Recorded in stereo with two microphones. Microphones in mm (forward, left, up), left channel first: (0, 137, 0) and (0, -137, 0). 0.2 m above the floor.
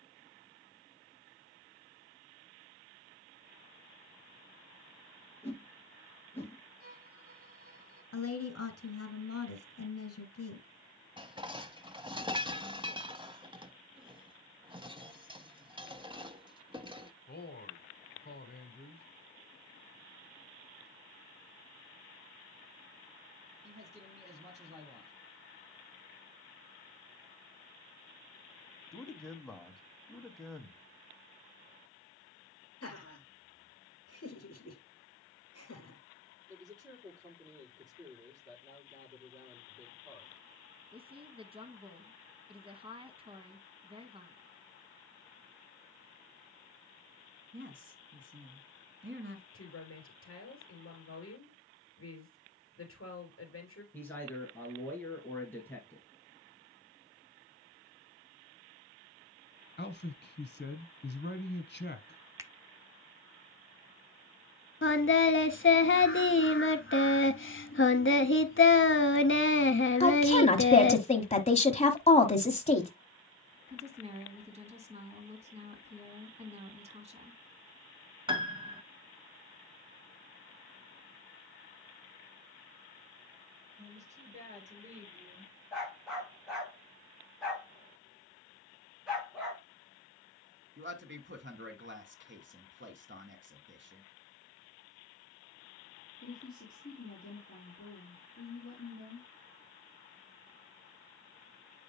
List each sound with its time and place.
5.4 s a whoosh: 5° left (ahead or behind), 4 m
6.8 s a violin: 35° right (ahead or behind), 5 m
8.1 s a woman speaking: 60° left (ahead or behind), 2.5 m
11.2 s dishes clattering: 20° right (ahead or behind), 0.7 m
17.3 s a man speaking: 35° left (ahead or behind), 1.3 m
23.6 s a man speaking: 25° right (ahead or behind), 6 m
28.9 s a man speaking: centre (ahead or behind), 1.2 m
32.8 s laughter: 60° left (ahead or behind), 3.5 m
36.5 s a man speaking: 15° right (ahead or behind), 7 m
40.9 s a woman speaking: 20° right (ahead or behind), 1.6 m
47.5 s a woman speaking: 45° right (ahead or behind), 2 m
49.5 s a woman speaking: 55° left (ahead or behind), 4 m
53.9 s a man speaking: 5° left (ahead or behind), 2.5 m
59.8 s a man speaking: 40° left (ahead or behind), 1.4 m
62.4 s a finger snap: 10° right (ahead or behind), 0.8 m
64.8 s singing: 45° left (ahead or behind), 0.8 m
70.0 s a woman speaking: 25° left (ahead or behind), 1.1 m
73.7 s a woman speaking: 25° right (ahead or behind), 2 m
78.3 s a piano: 20° right (ahead or behind), 1.2 m
83.8 s a woman speaking: 25° right (ahead or behind), 4 m
85.7 s a dog barking: centre (ahead or behind), 4 m
90.8 s a man speaking: 45° right (ahead or behind), 1.5 m
96.2 s a woman speaking: 30° left (ahead or behind), 4.5 m